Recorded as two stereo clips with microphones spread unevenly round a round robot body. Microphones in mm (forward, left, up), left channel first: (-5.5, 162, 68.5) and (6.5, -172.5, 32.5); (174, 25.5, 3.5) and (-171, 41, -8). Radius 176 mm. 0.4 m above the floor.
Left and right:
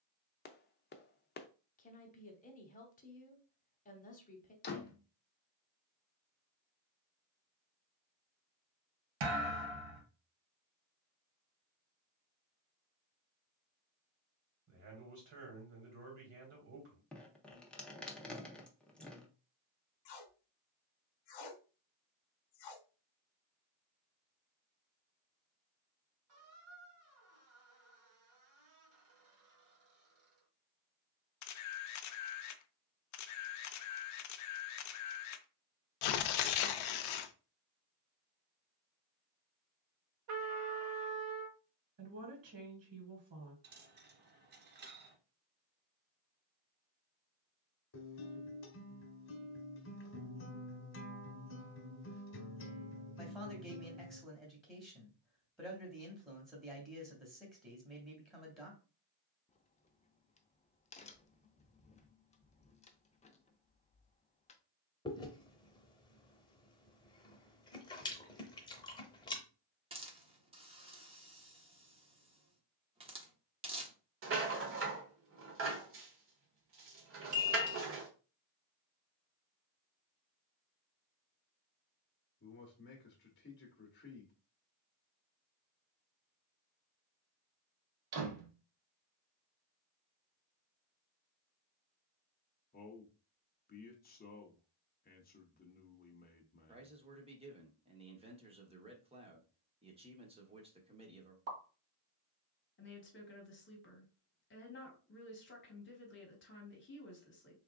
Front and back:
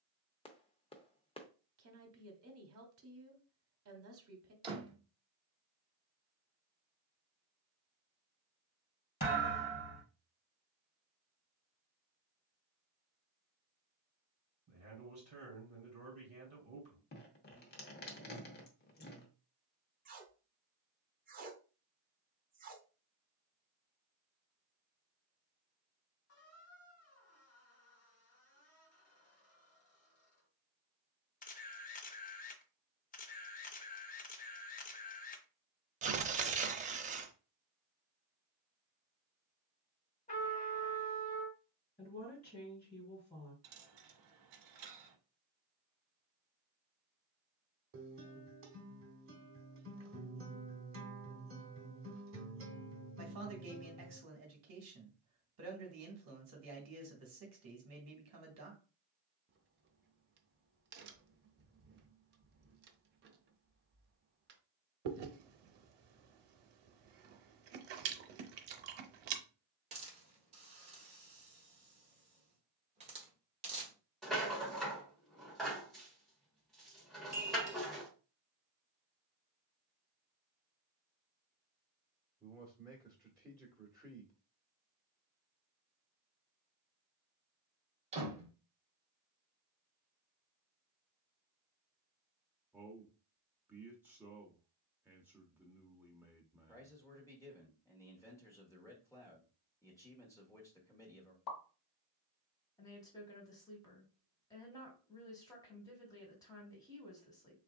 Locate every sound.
0.5 s a clap: 55° left, 0.6 m
1.8 s a woman speaking: 155° left, 1.2 m
4.6 s a door slam: 125° left, 1.0 m
9.2 s a thud: 80° right, 2.5 m
14.7 s a man speaking: 115° right, 2.5 m
17.1 s dripping: 5° right, 0.8 m
20.1 s tape being pulled: 110° left, 0.7 m
26.3 s a squeak: 55° right, 1.5 m
31.4 s a camera shutter: 60° left, 0.5 m
36.0 s tearing paper: 110° left, 0.5 m
40.3 s a trumpet: 75° right, 1.0 m
42.0 s a woman speaking: 75° right, 2.5 m
43.6 s a dropped coin: 150° right, 0.9 m
47.9 s a guitar: 140° left, 1.3 m
53.2 s a man speaking: 165° right, 1.3 m
59.5 s a crack: 160° left, 0.6 m
65.0 s chewing: 170° left, 0.8 m
69.9 s a hiss: 130° right, 1.2 m
74.2 s a rattle: 95° right, 1.2 m
77.3 s a chime: 95° right, 2 m
82.4 s a man speaking: 115° left, 1.1 m
88.1 s a door slam: 115° right, 1.3 m
92.7 s a man speaking: 110° left, 0.8 m
96.7 s a man speaking: 75° right, 1.1 m
101.5 s a pop: 40° right, 1.1 m
102.8 s a woman speaking: 70° left, 1.4 m